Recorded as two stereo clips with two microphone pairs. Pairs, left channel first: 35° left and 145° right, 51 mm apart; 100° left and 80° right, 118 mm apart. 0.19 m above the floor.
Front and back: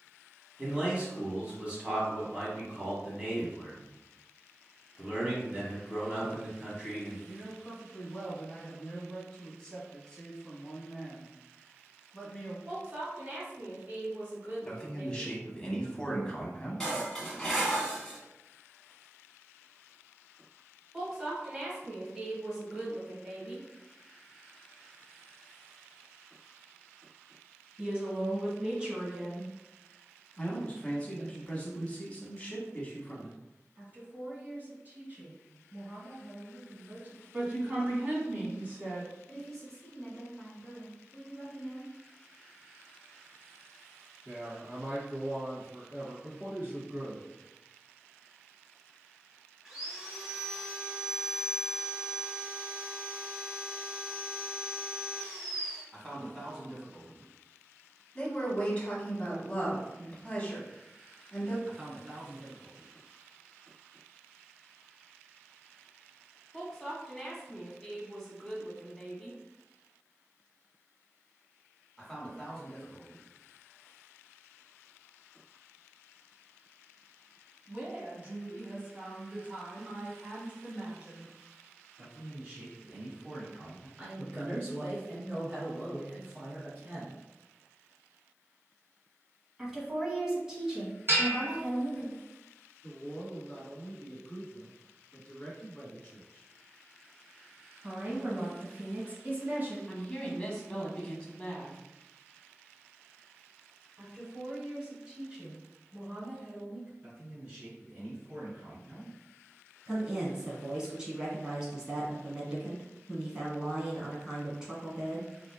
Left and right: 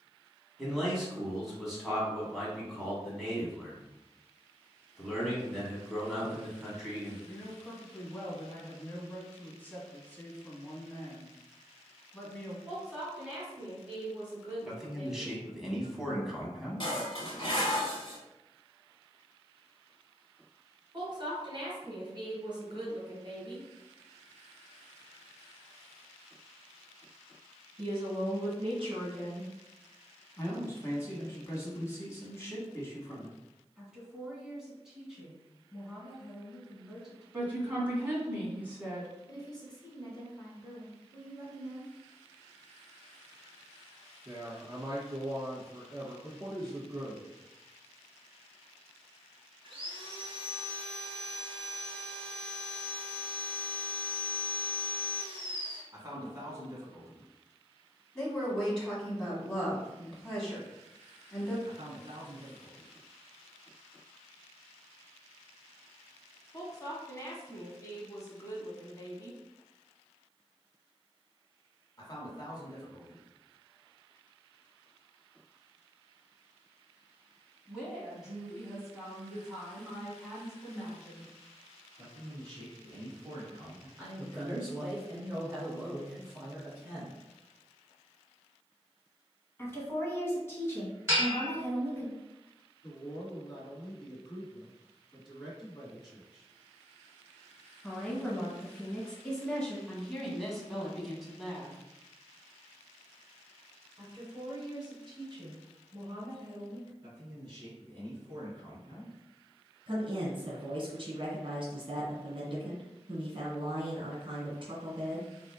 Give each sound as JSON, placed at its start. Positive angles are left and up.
{"t": 0.6, "sound": "a man speaking", "azimuth_deg": -165, "distance_m": 1.5}
{"t": 7.3, "sound": "a man speaking", "azimuth_deg": 75, "distance_m": 1.0}
{"t": 12.7, "sound": "a woman speaking", "azimuth_deg": -150, "distance_m": 1.6}
{"t": 14.7, "sound": "a man speaking", "azimuth_deg": 0, "distance_m": 1.0}
{"t": 16.8, "sound": "dishes clattering", "azimuth_deg": 110, "distance_m": 1.0}
{"t": 20.9, "sound": "a woman speaking", "azimuth_deg": -85, "distance_m": 1.9}
{"t": 27.8, "sound": "a woman speaking", "azimuth_deg": -85, "distance_m": 1.8}
{"t": 30.4, "sound": "a man speaking", "azimuth_deg": 65, "distance_m": 1.1}
{"t": 33.8, "sound": "a woman speaking", "azimuth_deg": -165, "distance_m": 1.6}
{"t": 37.3, "sound": "a woman speaking", "azimuth_deg": -145, "distance_m": 1.6}
{"t": 39.3, "sound": "a woman speaking", "azimuth_deg": 105, "distance_m": 1.4}
{"t": 44.2, "sound": "a man speaking", "azimuth_deg": -125, "distance_m": 1.8}
{"t": 49.6, "sound": "sawing", "azimuth_deg": -75, "distance_m": 1.2}
{"t": 55.9, "sound": "a man speaking", "azimuth_deg": -85, "distance_m": 1.0}
{"t": 58.1, "sound": "a woman speaking", "azimuth_deg": 20, "distance_m": 1.1}
{"t": 61.7, "sound": "a man speaking", "azimuth_deg": -75, "distance_m": 1.7}
{"t": 66.5, "sound": "a woman speaking", "azimuth_deg": 115, "distance_m": 1.1}
{"t": 72.0, "sound": "a man speaking", "azimuth_deg": 110, "distance_m": 1.4}
{"t": 77.7, "sound": "a woman speaking", "azimuth_deg": -155, "distance_m": 1.2}
{"t": 82.0, "sound": "a man speaking", "azimuth_deg": -100, "distance_m": 1.4}
{"t": 84.0, "sound": "a woman speaking", "azimuth_deg": -135, "distance_m": 1.8}
{"t": 89.6, "sound": "a woman speaking", "azimuth_deg": 145, "distance_m": 1.3}
{"t": 91.1, "sound": "a bell", "azimuth_deg": -140, "distance_m": 1.9}
{"t": 92.8, "sound": "a man speaking", "azimuth_deg": 90, "distance_m": 1.6}
{"t": 97.8, "sound": "a woman speaking", "azimuth_deg": 180, "distance_m": 1.3}
{"t": 99.9, "sound": "a woman speaking", "azimuth_deg": 15, "distance_m": 1.0}
{"t": 104.0, "sound": "a woman speaking", "azimuth_deg": -95, "distance_m": 1.8}
{"t": 107.0, "sound": "a man speaking", "azimuth_deg": -110, "distance_m": 2.0}
{"t": 109.9, "sound": "a woman speaking", "azimuth_deg": -80, "distance_m": 1.6}